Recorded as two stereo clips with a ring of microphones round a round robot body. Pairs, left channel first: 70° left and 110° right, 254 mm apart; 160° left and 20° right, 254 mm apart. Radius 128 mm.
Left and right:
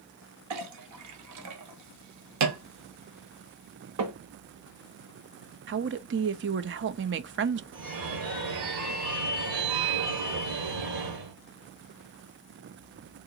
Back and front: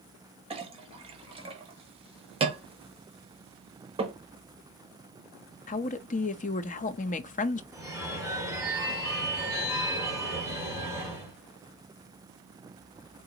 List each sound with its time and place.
0.5 s a clink: 90° right, 0.9 m
5.7 s a woman speaking: 145° right, 0.5 m
7.7 s a phone ringing: 100° right, 2.0 m